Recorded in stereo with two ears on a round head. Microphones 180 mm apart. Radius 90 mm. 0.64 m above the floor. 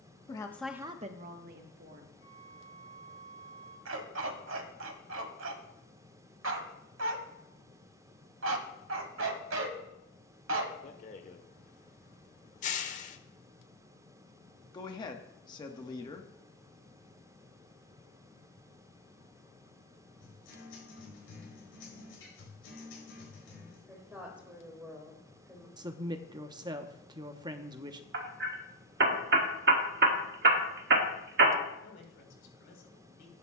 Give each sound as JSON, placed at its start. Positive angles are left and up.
{"t": 0.3, "sound": "a woman speaking", "side_deg": 20, "distance_m": 1.0}
{"t": 2.2, "sound": "a flute", "side_deg": 75, "distance_m": 4.0}
{"t": 3.9, "sound": "a dog barking", "side_deg": -70, "distance_m": 1.2}
{"t": 10.8, "sound": "a rattle", "side_deg": 40, "distance_m": 1.0}
{"t": 14.7, "sound": "a man speaking", "side_deg": 20, "distance_m": 1.0}
{"t": 20.2, "sound": "a guitar", "side_deg": 65, "distance_m": 7.0}
{"t": 23.9, "sound": "a woman speaking", "side_deg": -5, "distance_m": 3.0}
{"t": 25.8, "sound": "a woman speaking", "side_deg": -20, "distance_m": 0.7}
{"t": 28.1, "sound": "hammering", "side_deg": -55, "distance_m": 1.4}
{"t": 31.8, "sound": "a man speaking", "side_deg": 65, "distance_m": 3.5}